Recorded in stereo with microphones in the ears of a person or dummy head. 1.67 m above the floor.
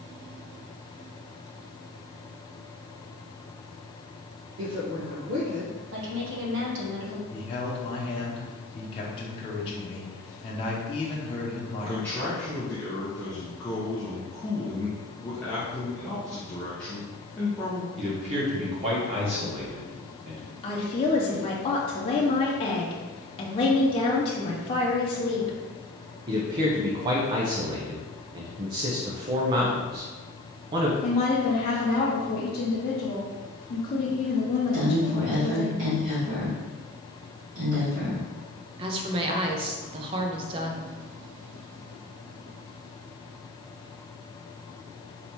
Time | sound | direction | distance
4.6 | a woman speaking | 75° right (ahead or behind) | 1.3 m
5.9 | a woman speaking | 75° right (ahead or behind) | 1.1 m
7.3 | a man speaking | 30° left (ahead or behind) | 0.8 m
11.8 | a man speaking | 5° left (ahead or behind) | 0.7 m
18.0 | a man speaking | 35° right (ahead or behind) | 1.1 m
20.6 | a woman speaking | 30° left (ahead or behind) | 0.7 m
26.3 | a man speaking | 25° right (ahead or behind) | 0.5 m
31.0 | a woman speaking | 40° left (ahead or behind) | 0.7 m
34.7 | a woman speaking | 65° right (ahead or behind) | 1.8 m
38.8 | a woman speaking | 30° right (ahead or behind) | 0.7 m